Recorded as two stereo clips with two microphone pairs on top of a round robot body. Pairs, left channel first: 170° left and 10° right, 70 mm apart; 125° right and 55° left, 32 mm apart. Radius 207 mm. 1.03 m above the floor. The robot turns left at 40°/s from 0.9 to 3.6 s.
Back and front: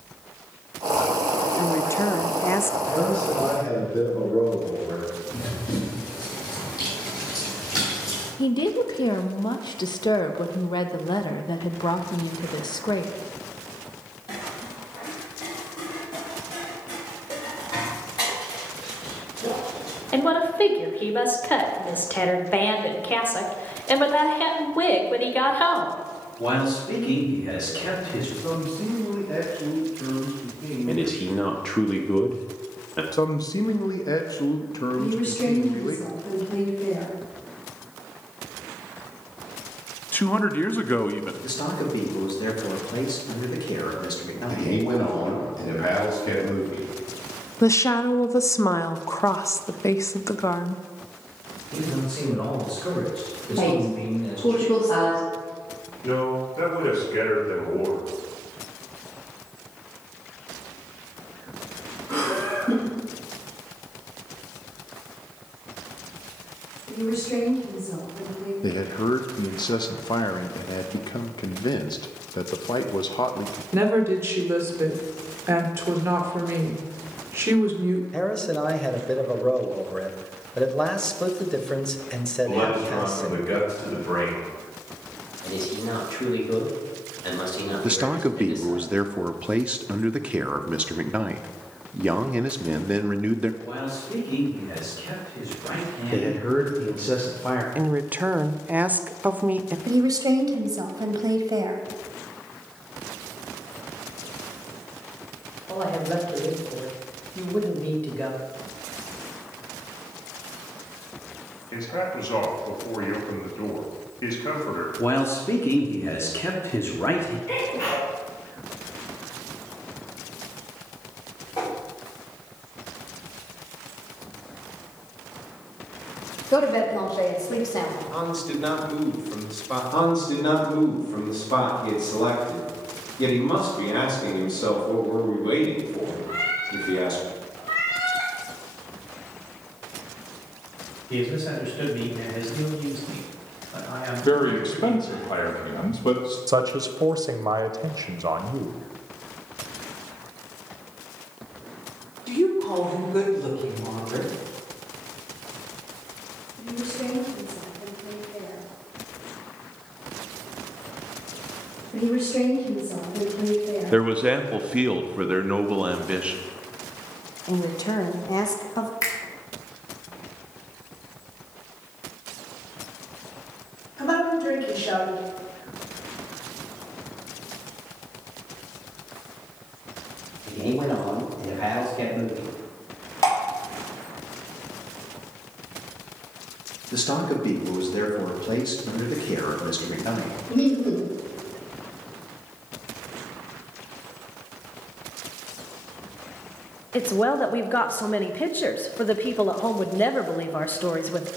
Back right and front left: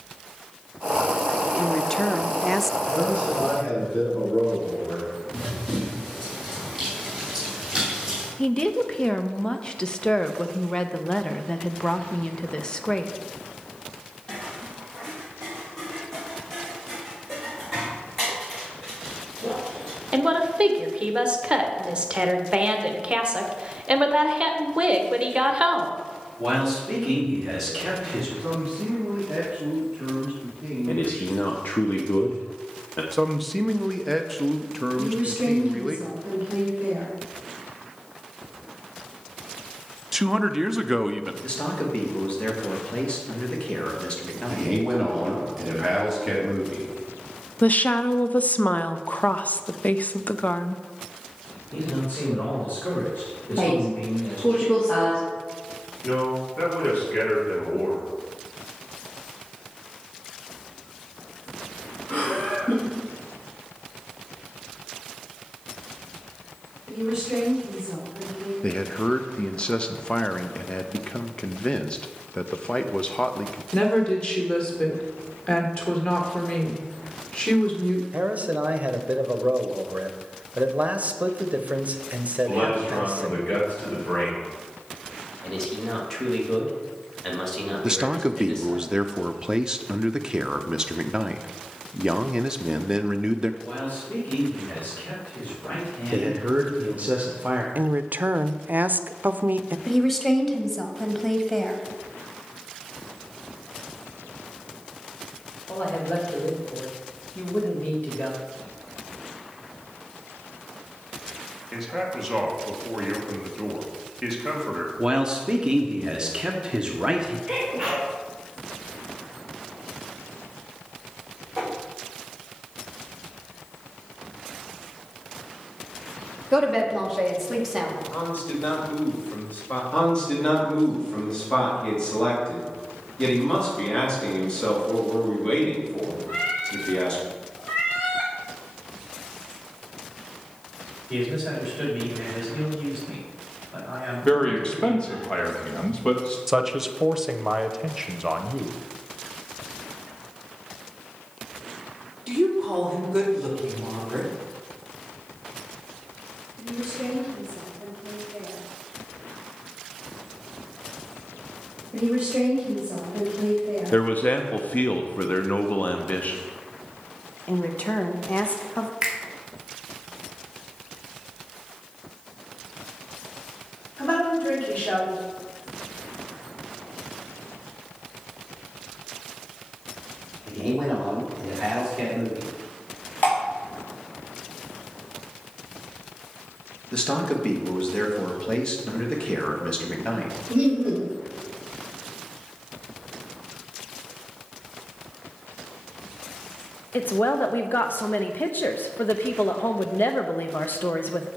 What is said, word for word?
In return, ask... First, I had a bit of a rollover. He did appear much disturbed when he read the letter that had brought him into this scrape. And what a figure he must cut in this tattered band and cassock, and with that hat and wig when he got home. While speaking, he has kept his some seemingly absolute terms to king. And is he not truly good? And some seemingly absolute terms to king, really? Two hundred years ago, even. The stock of beagle was therefore placed under the care of Mister McNulty. And he went on, and the paddles kept moving. The shadow of a smile crossed the face of the guard. He did not seem at all discouraged. His own being as Portugal size. No, that would have scattered them more. He restrained himself. They had heard the incessant firing and had become convinced that the fight was hotly. Never did she lisp it, and 'twas not for me. She was mute. Harris and I had a bit of a row over it, but at last split the difference and said, blood is run from the guts to the brain. And is he not truly good? And must he not? The stock of beagle was therefore placed under the care of Mister McKnight. Young and his men then renewed their... While speaking, he has kept his right hand. They had heard the incessant fire. In return, ask of me if... He restrained himself and played fair. All I have left to live for, you wouldn't need to go. His hat was off before he opened the door. His comforter. While speaking, he has kept his right hand. Go to bed, Planchet, and sleep sound. Hans did not move from the spot. Hans did not move from the spot he had selected. Yet he must be asking himself, what were we waiting for? If he asked. He has misunderstood me and has ill-used me. But I am very expensive, higher hands, but such as forcing my attentions on you. Do you call him good-looking, Margaret? He restrained himself and played fair. He restrained himself and played fair. There was ample field for their noble ambition. In return, ask of... Come out and drink, he shouted. The game went on, and the paddles kept moving. The stock of beagle was therefore placed under the care of Mister McKnight. It's well that we've got so many pictures, for the people at home would never believe our stories with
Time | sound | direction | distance
1.6 | a woman speaking | 175° right | 0.8 m
2.9 | a man speaking | 115° right | 4.5 m
5.3 | running footsteps | 160° left | 3 m
8.4 | a woman speaking | 170° left | 0.6 m
14.3 | footsteps | straight behind | 1.9 m
20.1 | a woman speaking | 105° left | 1.4 m
26.4 | a man speaking | 150° left | 3.5 m
28.4 | a man speaking | 105° left | 3 m
30.9 | a man speaking | 110° right | 0.8 m
33.1 | a man speaking | 145° left | 0.7 m
35.0 | a woman speaking | 105° left | 3 m
40.1 | a man speaking | 120° left | 0.8 m
41.4 | a man speaking | 175° left | 1.8 m
44.5 | a man speaking | 140° left | 2.5 m
47.6 | a woman speaking | 155° right | 0.7 m
51.7 | a man speaking | 125° right | 2.5 m
53.6 | a woman speaking | 175° left | 1.9 m
56.0 | a man speaking | 170° right | 4 m
62.1 | laughter | 135° right | 3.5 m
66.9 | a woman speaking | 125° left | 3.5 m
68.6 | a man speaking | 175° left | 0.5 m
73.7 | a woman speaking | 65° right | 1.3 m
78.1 | a man speaking | 85° left | 1.1 m
82.5 | a man speaking | 150° right | 4.5 m
85.4 | a man speaking | 160° left | 2 m
87.8 | a man speaking | 25° left | 0.7 m
93.6 | a man speaking | 160° right | 2.5 m
96.1 | a man speaking | 95° left | 1.1 m
97.8 | a woman speaking | 50° left | 0.6 m
99.9 | a woman speaking | 40° right | 1.2 m
105.7 | a man speaking | 125° right | 2.5 m
111.7 | a man speaking | 145° left | 1.5 m
115.0 | a man speaking | 115° left | 1.1 m
117.5 | a sneeze | 125° left | 3 m
121.6 | tapping | 160° left | 4 m
126.5 | a woman speaking | 140° left | 1.9 m
128.1 | a man speaking | 100° right | 1.7 m
129.9 | a man speaking | 175° left | 2 m
136.3 | a cat meowing | 160° right | 0.5 m
141.1 | a man speaking | 145° left | 4.5 m
144.2 | a man speaking | 175° left | 1.3 m
146.5 | a man speaking | 20° right | 0.9 m
152.3 | a woman speaking | 140° left | 2.5 m
156.6 | a woman speaking | 145° left | 3 m
161.9 | a woman speaking | 115° left | 2.5 m
163.9 | a man speaking | 85° right | 0.6 m
167.5 | a woman speaking | 170° right | 1.1 m
169.0 | a finger snap | 125° left | 1.4 m
174.0 | a woman speaking | 170° right | 3.5 m
180.5 | a man speaking | 135° left | 3.5 m
183.2 | dripping | 155° right | 1.4 m
186.9 | a man speaking | 170° left | 1.3 m
190.5 | laughter | 105° left | 3.5 m
196.9 | a woman speaking | 130° right | 0.6 m